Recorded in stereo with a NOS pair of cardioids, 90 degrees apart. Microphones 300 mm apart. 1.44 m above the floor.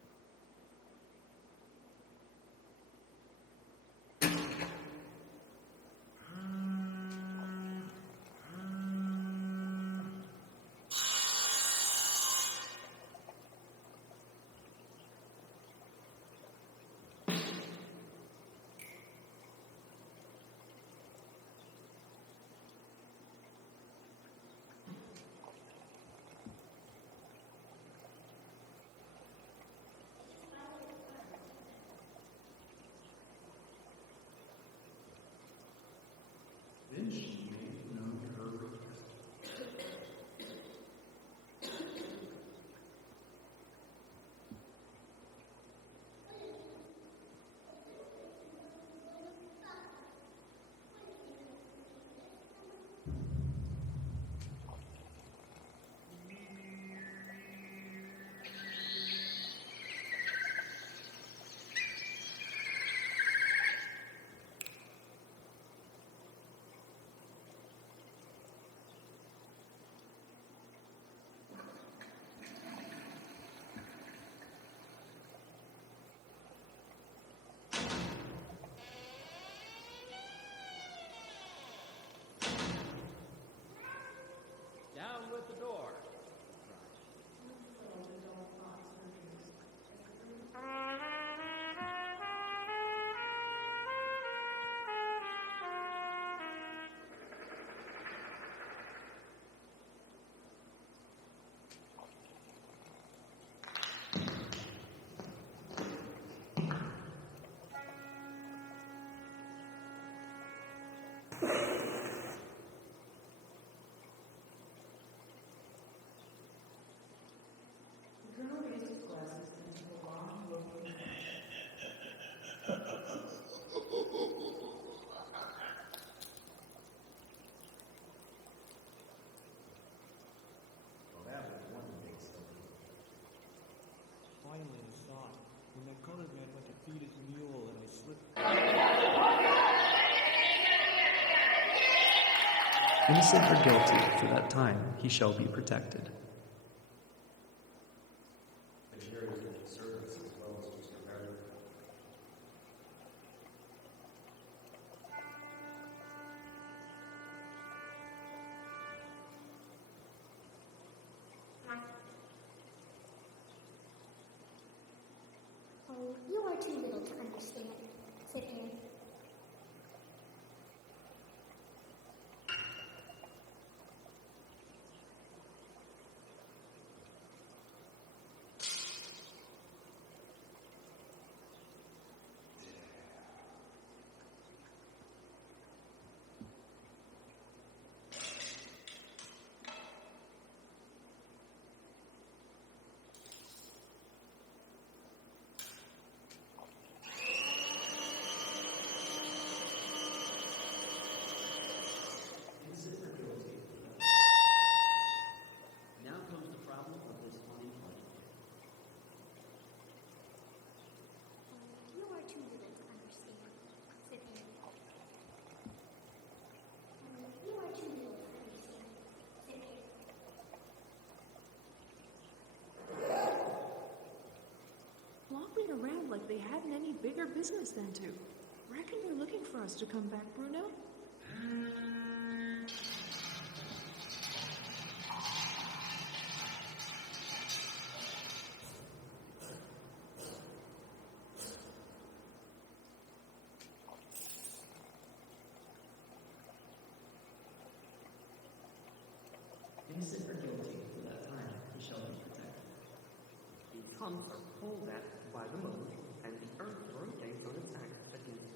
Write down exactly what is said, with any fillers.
Then she made known her request. Down with the door. Finally, I saw it. When that colored man went to feed his mule and I slipped. Innocent or guilty, for that time he shall be protected. Oh, you are too little to understand. Sit here. Around like they hadn't any bigger business than to. Reckon they're looking for us to come back, Bruno? Innocent or guilty, for that time he shall be protected. The comfort pulled at by the moon, and the earth rotates on its axis against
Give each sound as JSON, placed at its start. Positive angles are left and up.
{"t": 4.2, "sound": "a door slam", "azimuth_deg": 35, "distance_m": 0.8}
{"t": 6.2, "sound": "a phone buzzing", "azimuth_deg": 10, "distance_m": 1.4}
{"t": 10.9, "sound": "sawing", "azimuth_deg": -20, "distance_m": 1.2}
{"t": 17.3, "sound": "a snare drum", "azimuth_deg": 5, "distance_m": 1.3}
{"t": 18.8, "sound": "a finger snap", "azimuth_deg": -20, "distance_m": 3.0}
{"t": 24.9, "sound": "a snare drum", "azimuth_deg": -65, "distance_m": 2.5}
{"t": 30.2, "sound": "a woman speaking", "azimuth_deg": -40, "distance_m": 3.0}
{"t": 36.9, "sound": "a man speaking", "azimuth_deg": 55, "distance_m": 2.0}
{"t": 39.4, "sound": "a cough", "azimuth_deg": 30, "distance_m": 3.5}
{"t": 46.2, "sound": "a child speaking", "azimuth_deg": -45, "distance_m": 3.0}
{"t": 53.0, "sound": "a thud", "azimuth_deg": 45, "distance_m": 2.0}
{"t": 56.1, "sound": "singing", "azimuth_deg": -25, "distance_m": 0.9}
{"t": 58.4, "sound": "a bird", "azimuth_deg": 35, "distance_m": 0.6}
{"t": 64.6, "sound": "a finger snap", "azimuth_deg": -20, "distance_m": 0.6}
{"t": 71.5, "sound": "a toilet flushing", "azimuth_deg": -35, "distance_m": 1.1}
{"t": 77.7, "sound": "a door slam", "azimuth_deg": 0, "distance_m": 1.4}
{"t": 83.6, "sound": "a cat meowing", "azimuth_deg": -20, "distance_m": 2.0}
{"t": 84.9, "sound": "a man speaking", "azimuth_deg": 5, "distance_m": 0.6}
{"t": 87.3, "sound": "a woman speaking", "azimuth_deg": -40, "distance_m": 3.5}
{"t": 90.5, "sound": "a trumpet", "azimuth_deg": 5, "distance_m": 0.5}
{"t": 97.0, "sound": "writing", "azimuth_deg": -5, "distance_m": 2.5}
{"t": 103.6, "sound": "a crack", "azimuth_deg": 10, "distance_m": 1.6}
{"t": 107.7, "sound": "a flute", "azimuth_deg": -40, "distance_m": 0.5}
{"t": 111.3, "sound": "a cough", "azimuth_deg": -10, "distance_m": 1.1}
{"t": 118.2, "sound": "a woman speaking", "azimuth_deg": 25, "distance_m": 3.0}
{"t": 120.8, "sound": "laughter", "azimuth_deg": -25, "distance_m": 0.7}
{"t": 125.9, "sound": "crushing", "azimuth_deg": 45, "distance_m": 0.9}
{"t": 131.1, "sound": "a man speaking", "azimuth_deg": -10, "distance_m": 2.0}
{"t": 134.4, "sound": "a man speaking", "azimuth_deg": 20, "distance_m": 0.8}
{"t": 138.4, "sound": "a shout", "azimuth_deg": 15, "distance_m": 3.0}
{"t": 143.1, "sound": "a man speaking", "azimuth_deg": 60, "distance_m": 0.6}
{"t": 148.9, "sound": "a man speaking", "azimuth_deg": 50, "distance_m": 3.0}
{"t": 155.1, "sound": "a flute", "azimuth_deg": -35, "distance_m": 1.3}
{"t": 161.6, "sound": "a trumpet", "azimuth_deg": 50, "distance_m": 0.6}
{"t": 165.9, "sound": "a woman speaking", "azimuth_deg": 10, "distance_m": 1.3}
{"t": 172.5, "sound": "a piano", "azimuth_deg": 70, "distance_m": 2.5}
{"t": 178.6, "sound": "breaking glass", "azimuth_deg": 35, "distance_m": 3.0}
{"t": 182.6, "sound": "whispering", "azimuth_deg": -10, "distance_m": 2.0}
{"t": 188.1, "sound": "crushing", "azimuth_deg": 40, "distance_m": 2.5}
{"t": 193.1, "sound": "tape being pulled", "azimuth_deg": 15, "distance_m": 3.5}
{"t": 197.0, "sound": "a blender", "azimuth_deg": -30, "distance_m": 3.5}
{"t": 202.6, "sound": "a man speaking", "azimuth_deg": 50, "distance_m": 2.5}
{"t": 204.0, "sound": "a violin", "azimuth_deg": 65, "distance_m": 0.5}
{"t": 206.0, "sound": "a man speaking", "azimuth_deg": 45, "distance_m": 1.1}
{"t": 211.5, "sound": "a woman speaking", "azimuth_deg": 60, "distance_m": 0.9}
{"t": 217.0, "sound": "a woman speaking", "azimuth_deg": -5, "distance_m": 4.0}
{"t": 222.8, "sound": "a zipper", "azimuth_deg": -25, "distance_m": 2.0}
{"t": 225.3, "sound": "a woman speaking", "azimuth_deg": -45, "distance_m": 0.6}
{"t": 231.2, "sound": "a phone buzzing", "azimuth_deg": -5, "distance_m": 2.5}
{"t": 232.7, "sound": "dripping", "azimuth_deg": -15, "distance_m": 3.5}
{"t": 238.5, "sound": "chopping", "azimuth_deg": -25, "distance_m": 3.5}
{"t": 244.1, "sound": "a dropped coin", "azimuth_deg": -25, "distance_m": 3.0}
{"t": 249.9, "sound": "a man speaking", "azimuth_deg": 40, "distance_m": 2.5}
{"t": 253.7, "sound": "a man speaking", "azimuth_deg": 5, "distance_m": 1.5}